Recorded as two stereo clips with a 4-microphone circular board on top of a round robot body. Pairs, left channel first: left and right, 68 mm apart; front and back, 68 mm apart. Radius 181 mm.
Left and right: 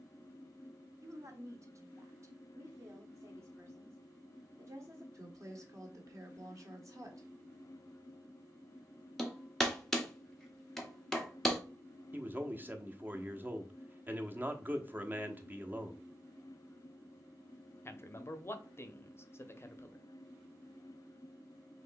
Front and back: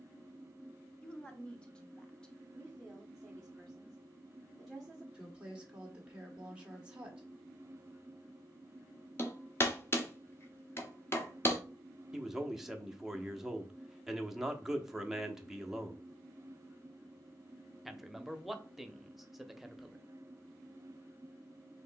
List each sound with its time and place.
1.0 s a woman speaking: 75° right, 1.2 m
2.5 s a woman speaking: 85° right, 1.8 m
5.1 s a woman speaking: 110° right, 1.9 m
9.2 s hammering: 10° left, 1.4 m
12.1 s a man speaking: 105° right, 1.0 m
17.9 s a man speaking: 95° left, 0.9 m